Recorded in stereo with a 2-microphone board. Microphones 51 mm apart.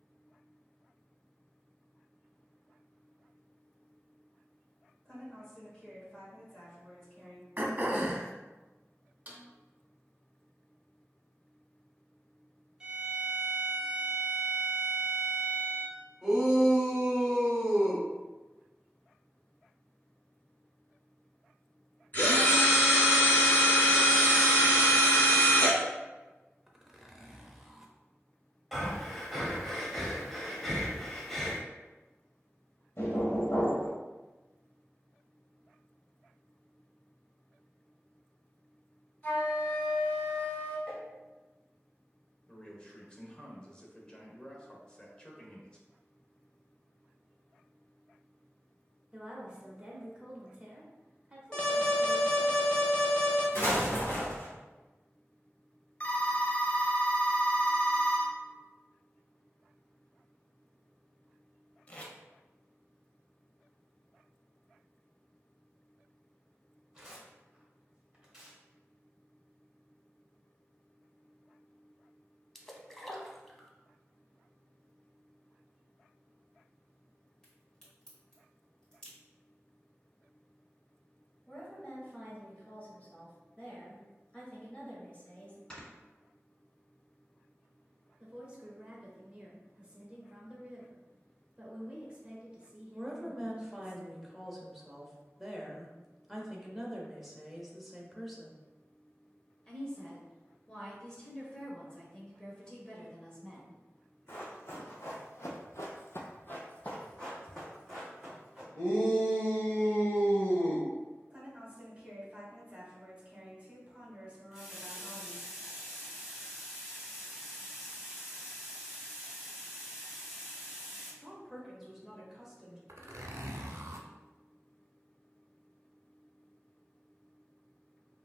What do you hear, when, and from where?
5.0 s a woman speaking: 15° left (ahead or behind), 1.5 m
7.6 s throat clearing: 40° right (ahead or behind), 0.6 m
9.3 s a snare drum: 30° right (ahead or behind), 0.9 m
12.8 s a violin: 15° right (ahead or behind), 0.7 m
16.2 s a shout: 10° right (ahead or behind), 1.8 m
22.1 s a drill: 35° left (ahead or behind), 2.0 m
26.7 s a zipper: 10° right (ahead or behind), 0.6 m
28.7 s breathing: 5° left (ahead or behind), 0.9 m
33.0 s knocking: 55° left (ahead or behind), 1.0 m
39.2 s a flute: 35° left (ahead or behind), 1.0 m
40.9 s tapping: 15° left (ahead or behind), 1.7 m
42.5 s a man speaking: 20° left (ahead or behind), 0.9 m
49.1 s a woman speaking: 20° right (ahead or behind), 1.0 m
51.5 s an alarm: 20° left (ahead or behind), 1.3 m
53.5 s an explosion: 50° left (ahead or behind), 1.9 m
56.0 s a phone ringing: 35° left (ahead or behind), 0.8 m
61.9 s tape being pulled: 25° left (ahead or behind), 0.7 m
66.9 s tearing paper: 15° right (ahead or behind), 1.3 m
72.5 s a splash: 5° left (ahead or behind), 0.6 m
77.4 s a crack: 15° left (ahead or behind), 1.8 m
81.5 s a woman speaking: 25° left (ahead or behind), 1.7 m
85.7 s snoring: 15° left (ahead or behind), 1.5 m
88.2 s a woman speaking: 20° right (ahead or behind), 1.1 m
92.9 s a woman speaking: 5° right (ahead or behind), 0.8 m
99.7 s a woman speaking: 20° left (ahead or behind), 1.2 m
104.3 s running footsteps: 45° left (ahead or behind), 1.6 m; by 108.7 s centre (ahead or behind), 2 m
108.8 s a shout: 20° left (ahead or behind), 1.2 m
111.3 s a woman speaking: 25° right (ahead or behind), 1.4 m
114.5 s a running tap: 5° right (ahead or behind), 1.8 m
121.2 s a woman speaking: 5° right (ahead or behind), 1.2 m
122.9 s a zipper: 80° right, 0.7 m